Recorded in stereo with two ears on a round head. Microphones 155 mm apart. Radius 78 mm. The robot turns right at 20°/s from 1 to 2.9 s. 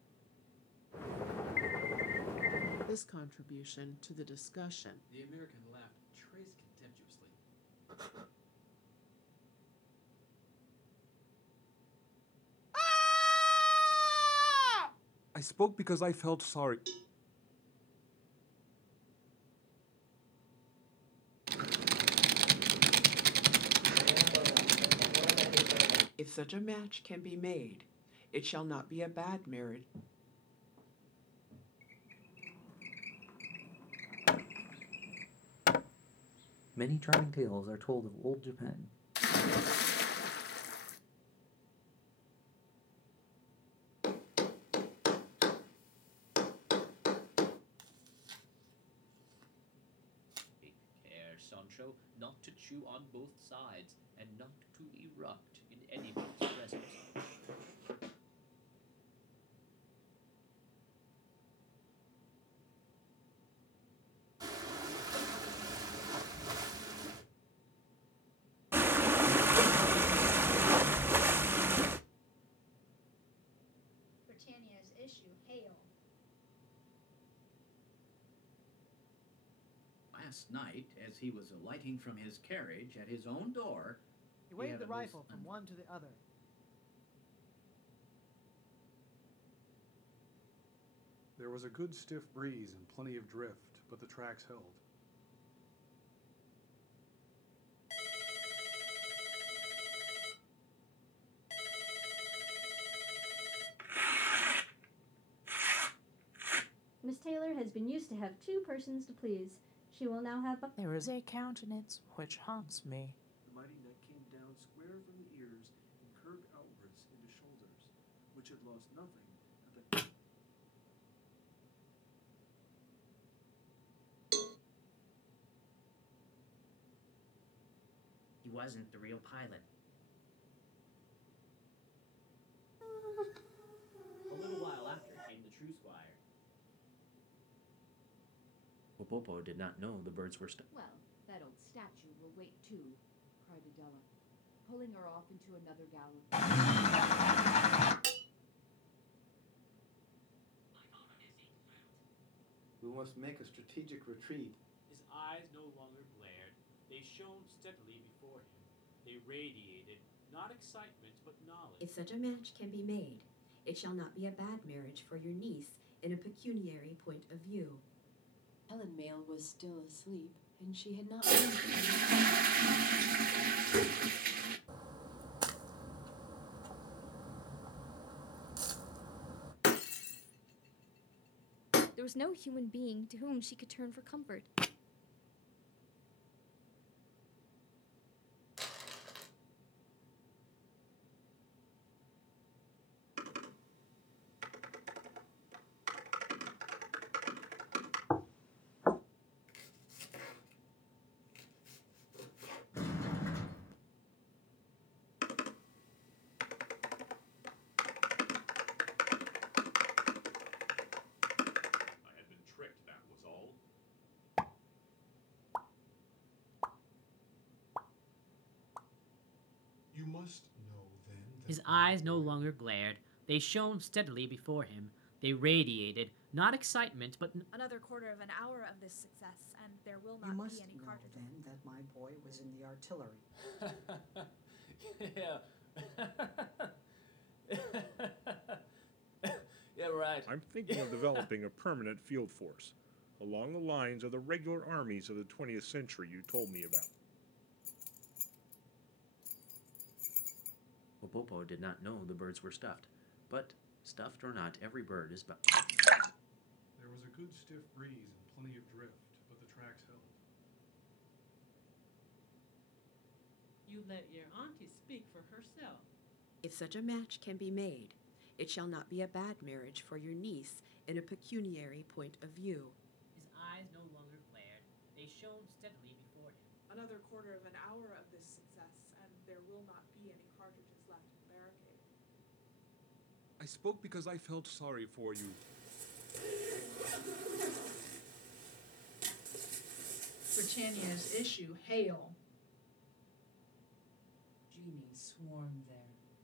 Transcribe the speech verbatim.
This contribution to the discussion. The American laughed trace contemptuously. I spoke because I felt sorry. If such a match can be made, it shall not be a bad marriage. Many charming tales are told of old Japan. Care, Sancho, not to chew on both sides, and not to erupt in anybody's presence. Britannia's issue, hail. Last night, as he was alighting from his carriage at his own door, he waved the rifle from one to the other. There was a good stiff breeze and plenty of drift, but the tracks held. Miss Taylor has been used to have two persons to please. She will now have... There is a countenance which haunts me. The mighty neck came down square from the ears and curved outwards into shoulders, which had lost nothing at the... He wasn't the real pilot. A little while after came the true squire. Popo did not know the birds were st- Well, that old statue will wait too, cried Adela, pulling her off into another gallop. My honor is in cloud. We must make a strategic retreat. His eyes no longer glared. They shone steadily before him. They radiated, not excitement, but knowledge. If such a match can be made, it shall not be a bad marriage for your niece in a pecuniary point of view. Helen Mayle was still asleep, and she had not been... There was no human being to whom she could turn for comfort. You must know, then, that his eyes no longer glared. They shone steadily before him. They radiated, not excitement, but... Another quarter of an hour of this success, and there will not be any cartridges. You must know, then, that my boy was in the artillery. Yeah. Yeah, right. I'm thinking of developing a permanent field force, along the lines of the regular armies of the twentieth century you told me about. Popo did not know the birds were stuffed, but stuffed or not, every bird is... There was a good stiff breeze and plenty of drift, but the tracks held. You let your auntie speak for herself. If such a match can be made, it shall not be a bad marriage for your niece in a pecuniary point of view. His eyes no longer glared. They shone steadily before him. Another quarter of an hour of this success, and there will not be any cartridges left in the barricade. I spoke because I felt sorry for you. Britannia's issue, hail. Genies swarm there.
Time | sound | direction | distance
1.6 | an alarm | 55° left (ahead or behind) | 1.3 m
2.9 | a woman speaking | 65° left (ahead or behind) | 0.7 m
5.1 | a man speaking | 80° left | 4.5 m
7.9 | breathing | 25° right (ahead or behind) | 1.0 m
12.7 | a scream | 5° left (ahead or behind) | 1.6 m
15.3 | a man speaking | 15° left (ahead or behind) | 0.5 m
16.9 | a cowbell | 55° right (ahead or behind) | 2 m
21.5 | typing on a keyboard | 55° right (ahead or behind) | 0.5 m
26.2 | a woman speaking | 5° left (ahead or behind) | 1.5 m
29.9 | footsteps | 20° right (ahead or behind) | 2 m
31.8 | a squeak | 15° left (ahead or behind) | 0.5 m
34.3 | hammering | 50° left (ahead or behind) | 0.5 m
36.8 | a man speaking | 15° left (ahead or behind) | 1.6 m
39.1 | a splash | 60° left (ahead or behind) | 1.2 m
44.0 | a thud | 50° left (ahead or behind) | 1.9 m
47.8 | chewing | 25° right (ahead or behind) | 2.5 m
50.6 | a man speaking | 50° right (ahead or behind) | 2.5 m
56.0 | running footsteps | 20° right (ahead or behind) | 1.8 m
58.0 | a snare drum | 60° left (ahead or behind) | 4 m
64.4 | breathing | 25° right (ahead or behind) | 2.5 m
68.7 | breathing | 15° right (ahead or behind) | 1.0 m
74.3 | a woman speaking | 55° left (ahead or behind) | 6.5 m
80.1 | a man speaking | 55° left (ahead or behind) | 3 m
84.5 | a man speaking | 10° left (ahead or behind) | 0.9 m
91.4 | a man speaking | 20° right (ahead or behind) | 1.3 m
97.9 | a ringtone | 45° left (ahead or behind) | 4.5 m
103.8 | tearing paper | 15° right (ahead or behind) | 1.9 m
107.0 | a woman speaking | 5° right (ahead or behind) | 1.4 m
110.8 | a woman speaking | 20° left (ahead or behind) | 0.7 m
113.5 | a man speaking | 80° left | 3.5 m
119.9 | writing | 10° left (ahead or behind) | 2 m
124.3 | a cowbell | 65° right (ahead or behind) | 0.9 m
128.4 | a man speaking | 80° left | 3 m
132.8 | laughter | centre (ahead or behind) | 4 m
134.3 | a man speaking | 40° left (ahead or behind) | 4.5 m
139.0 | a man speaking | 45° right (ahead or behind) | 1.3 m
140.7 | a woman speaking | 60° left (ahead or behind) | 1.4 m
146.3 | a bird | 40° left (ahead or behind) | 1.5 m
148.0 | a bell | 45° right (ahead or behind) | 2 m
150.7 | whispering | 30° right (ahead or behind) | 4.5 m
152.8 | a man speaking | 30° right (ahead or behind) | 3.5 m
154.9 | a man speaking | 30° left (ahead or behind) | 3 m
161.8 | a woman speaking | 70° left (ahead or behind) | 4 m
168.7 | a woman speaking | 30° left (ahead or behind) | 2.5 m
171.2 | a toilet flushing | 55° right (ahead or behind) | 1.6 m
174.7 | a splash | 25° right (ahead or behind) | 1.2 m
179.6 | breaking glass | 65° left (ahead or behind) | 1.9 m
182.0 | a woman speaking | 50° left (ahead or behind) | 0.6 m
184.6 | writing | 5° left (ahead or behind) | 0.5 m
188.6 | crumpling | centre (ahead or behind) | 3.5 m
193.2 | typing on a keyboard | 45° right (ahead or behind) | 3 m
198.1 | knocking | 5° left (ahead or behind) | 0.6 m
199.5 | chopping | 50° left (ahead or behind) | 3.5 m
202.7 | a sliding door | 15° left (ahead or behind) | 4 m
205.2 | typing on a keyboard | 45° left (ahead or behind) | 1.3 m
212.0 | a man speaking | 50° left (ahead or behind) | 6 m
214.4 | a pop | centre (ahead or behind) | 0.8 m
219.9 | a man speaking | 50° left (ahead or behind) | 6.5 m
221.5 | a man speaking | 85° right | 0.6 m
227.5 | a woman speaking | 70° left (ahead or behind) | 1.0 m
230.2 | a man speaking | 15° right (ahead or behind) | 2.5 m
233.3 | laughter | 25° left (ahead or behind) | 1.5 m
240.3 | a man speaking | 55° right (ahead or behind) | 0.5 m
246.2 | keys jangling | 60° left (ahead or behind) | 1.5 m
251.0 | a man speaking | 65° left (ahead or behind) | 1.4 m
255.4 | dripping | 60° right (ahead or behind) | 0.6 m
256.8 | a man speaking | 50° left (ahead or behind) | 5 m
263.7 | a woman speaking | 50° left (ahead or behind) | 2 m
266.4 | a woman speaking | 65° left (ahead or behind) | 0.9 m
273.1 | a man speaking | 60° right (ahead or behind) | 3 m
276.7 | a woman speaking | 60° left (ahead or behind) | 4 m
283.4 | a man speaking | 65° right (ahead or behind) | 0.8 m
285.1 | a zipper | 45° right (ahead or behind) | 3 m
290.4 | a woman speaking | 70° left (ahead or behind) | 4 m
294.5 | a woman speaking | 50° left (ahead or behind) | 6.5 m